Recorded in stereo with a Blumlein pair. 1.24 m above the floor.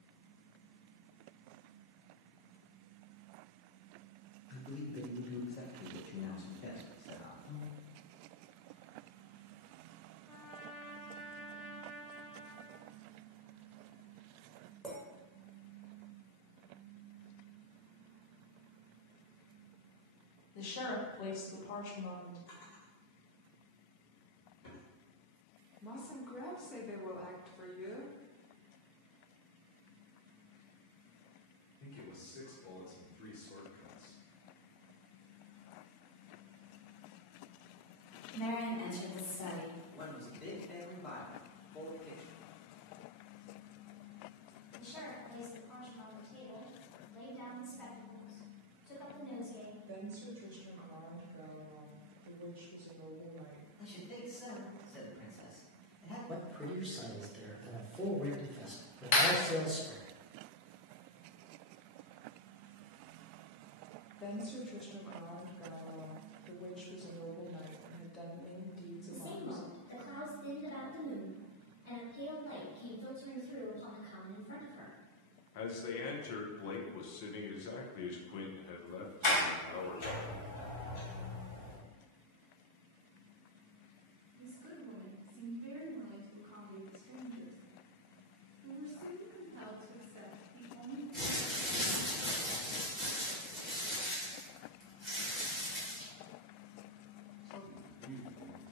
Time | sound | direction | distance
4.5 | a man speaking | 45° left | 0.7 m
7.5 | a piano | 30° left | 0.6 m
10.3 | a trumpet | 20° left | 0.5 m
14.8 | a clink | straight ahead | 1.1 m
20.6 | a woman speaking | 50° left | 0.8 m
22.5 | a drawer | 55° left | 1.2 m
25.8 | a woman speaking | 30° left | 0.8 m
31.8 | a man speaking | 45° left | 1.0 m
38.3 | a woman speaking | 45° left | 1.0 m
39.9 | a man speaking | 25° left | 1.1 m
44.8 | a woman speaking | 25° left | 1.2 m
49.9 | a woman speaking | 50° right | 0.9 m
53.8 | a man speaking | 20° left | 1.5 m
56.3 | a man speaking | straight ahead | 0.9 m
59.1 | a clap | 50° left | 0.8 m
64.2 | a woman speaking | 15° left | 0.7 m
69.1 | a woman speaking | 65° left | 1.2 m
75.5 | a man speaking | 50° left | 0.5 m
79.2 | a sliding door | 50° left | 1.0 m
84.4 | a woman speaking | 55° right | 0.8 m
91.1 | crumpling | 10° right | 1.0 m
97.5 | a man speaking | straight ahead | 0.7 m